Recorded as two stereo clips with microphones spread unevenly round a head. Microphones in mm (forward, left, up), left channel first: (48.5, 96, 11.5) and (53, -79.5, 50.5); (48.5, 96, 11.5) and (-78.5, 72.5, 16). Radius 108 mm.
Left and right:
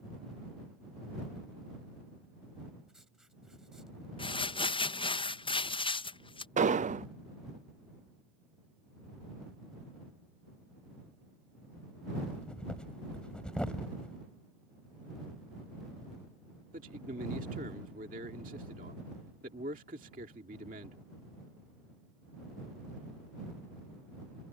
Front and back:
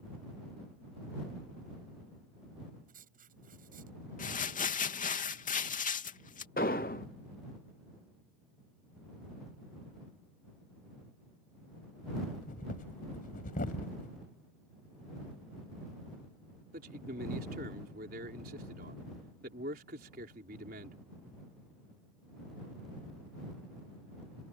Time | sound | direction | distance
2.9 | writing | 175° right | ?
4.2 | crumpling | 30° left | ?
6.6 | an explosion | 40° right | ?
12.3 | breathing | straight ahead | ?
16.7 | a man speaking | 145° right | ?